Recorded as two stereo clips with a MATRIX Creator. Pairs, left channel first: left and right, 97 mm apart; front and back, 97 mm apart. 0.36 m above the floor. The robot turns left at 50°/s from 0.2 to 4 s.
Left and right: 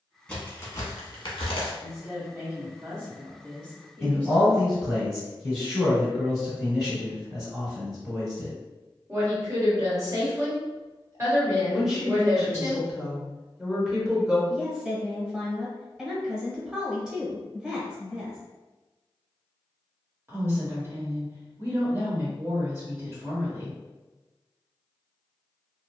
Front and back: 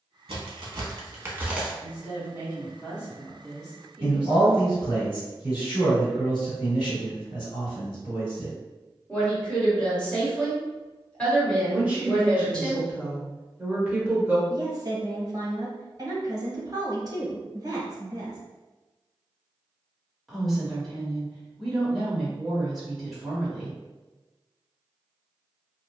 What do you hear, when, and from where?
0.3 s a crack: 170° left, 0.8 m; by 1.7 s 95° left, 0.8 m
1.8 s a woman speaking: 5° left, 1.7 m; by 5.0 s 105° right, 1.7 m
4.0 s a man speaking: straight ahead, 1.7 m
9.1 s a woman speaking: 70° right, 1.6 m
11.7 s a woman speaking: 160° right, 0.8 m
14.5 s a woman speaking: 170° right, 1.1 m
20.3 s a woman speaking: 90° right, 1.3 m